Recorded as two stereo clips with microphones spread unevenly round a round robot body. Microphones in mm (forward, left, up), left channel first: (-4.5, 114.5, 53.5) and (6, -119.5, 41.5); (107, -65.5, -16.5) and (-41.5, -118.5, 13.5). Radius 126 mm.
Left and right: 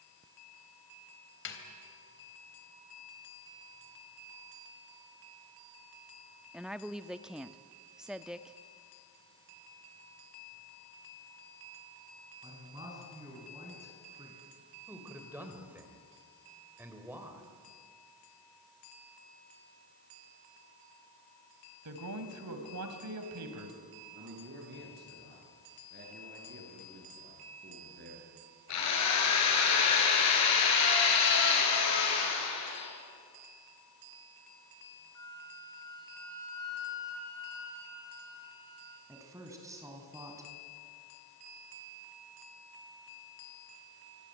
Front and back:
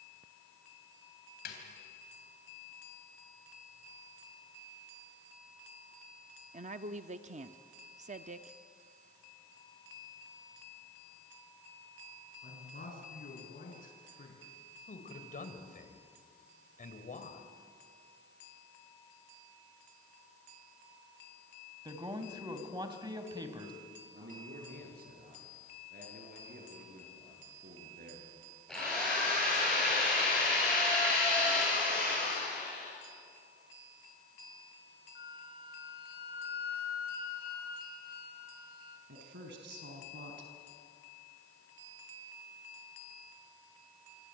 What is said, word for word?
And I believe they can't, said Dick. I must be a white creep. Who could have done the thing? And why? They're going through a quantity of papers. I'm in your hands, said I. I had no idea what he meant by over there. At first, Saul thought,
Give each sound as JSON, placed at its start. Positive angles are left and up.
{"t": 1.4, "sound": "a snare drum", "azimuth_deg": 60, "distance_m": 3.5}
{"t": 6.5, "sound": "a woman speaking", "azimuth_deg": -170, "distance_m": 0.7}
{"t": 12.4, "sound": "a man speaking", "azimuth_deg": -10, "distance_m": 6.0}
{"t": 14.9, "sound": "a man speaking", "azimuth_deg": -5, "distance_m": 3.5}
{"t": 21.9, "sound": "a man speaking", "azimuth_deg": -95, "distance_m": 3.5}
{"t": 24.1, "sound": "a man speaking", "azimuth_deg": -135, "distance_m": 9.0}
{"t": 28.7, "sound": "a drill", "azimuth_deg": 110, "distance_m": 5.5}
{"t": 35.1, "sound": "a flute", "azimuth_deg": 15, "distance_m": 4.0}
{"t": 39.1, "sound": "a woman speaking", "azimuth_deg": -165, "distance_m": 4.5}